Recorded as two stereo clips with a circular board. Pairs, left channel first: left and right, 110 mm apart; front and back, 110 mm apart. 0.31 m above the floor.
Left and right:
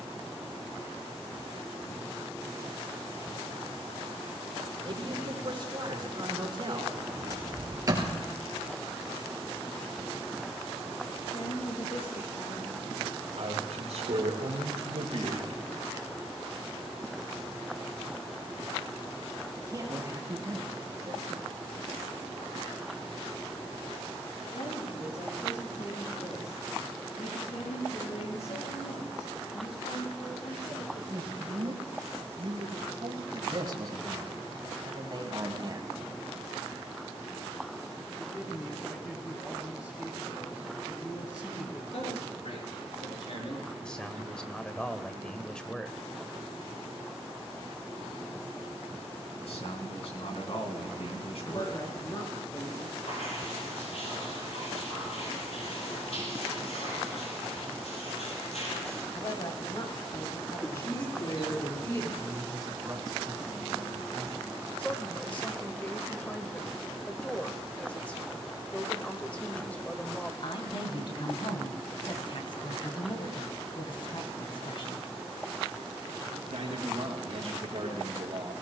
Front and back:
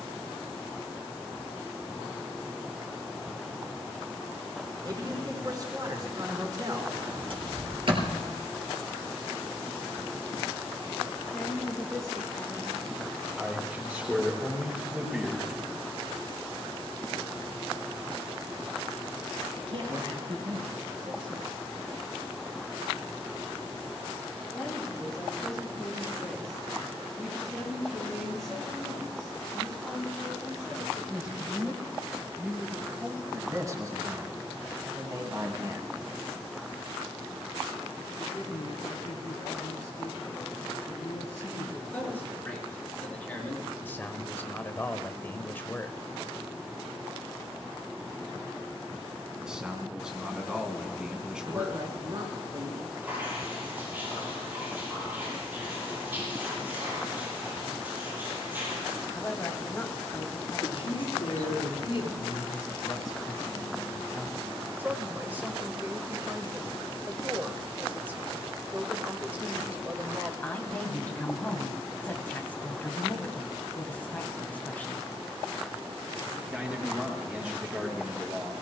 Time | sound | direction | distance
4.8 | a man speaking | 130° right | 4.5 m
7.0 | a sliding door | 145° right | 3.5 m
11.3 | a woman speaking | 85° left | 5 m
13.3 | a man speaking | 95° right | 4.5 m
19.6 | a man speaking | 150° right | 4 m
24.5 | a woman speaking | 85° left | 7 m
31.1 | a man speaking | 110° right | 2 m
33.3 | a man speaking | 130° right | 2.5 m
38.2 | a man speaking | 45° left | 3 m
41.9 | a man speaking | 75° left | 5 m
43.8 | a man speaking | 25° left | 1.0 m
49.4 | a man speaking | 100° left | 3 m
51.5 | a woman speaking | 140° left | 4.5 m
53.0 | dripping | 110° left | 7.5 m
59.1 | a woman speaking | 70° left | 1.9 m
60.6 | a woman speaking | 35° left | 6.5 m
62.2 | a man speaking | 45° right | 2.5 m
64.8 | a woman speaking | 140° left | 1.2 m
70.4 | a woman speaking | 70° left | 2 m
76.5 | a man speaking | 100° right | 4 m